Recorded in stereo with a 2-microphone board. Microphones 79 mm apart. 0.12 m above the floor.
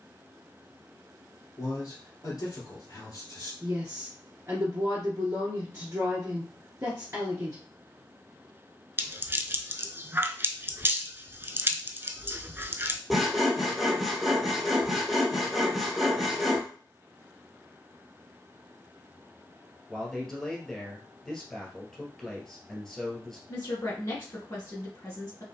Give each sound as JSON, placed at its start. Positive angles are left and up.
{"t": 1.6, "sound": "a man speaking", "side_deg": 50, "distance_m": 2.5}
{"t": 3.6, "sound": "a woman speaking", "side_deg": -30, "distance_m": 1.5}
{"t": 9.0, "sound": "a rattle", "side_deg": -30, "distance_m": 0.5}
{"t": 13.1, "sound": "sawing", "side_deg": 0, "distance_m": 1.3}
{"t": 19.9, "sound": "a man speaking", "side_deg": 5, "distance_m": 1.8}
{"t": 23.5, "sound": "a woman speaking", "side_deg": 40, "distance_m": 2.0}